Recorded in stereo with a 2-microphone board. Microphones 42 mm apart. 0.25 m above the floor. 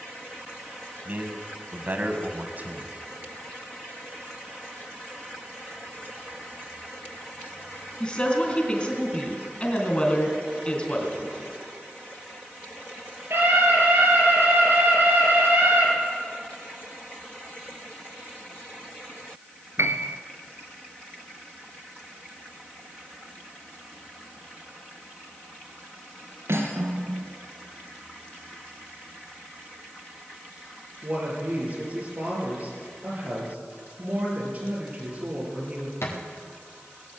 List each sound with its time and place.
1.1 s a man speaking: 40° right (ahead or behind), 1.5 m
8.0 s a woman speaking: 20° left (ahead or behind), 3 m
13.3 s a scream: 55° right (ahead or behind), 6.5 m
19.8 s a piano: 80° right, 0.9 m
26.5 s cutlery clinking: 70° right (ahead or behind), 2.5 m
31.0 s a woman speaking: 30° right (ahead or behind), 4.5 m
36.0 s a thud: 80° left, 3.5 m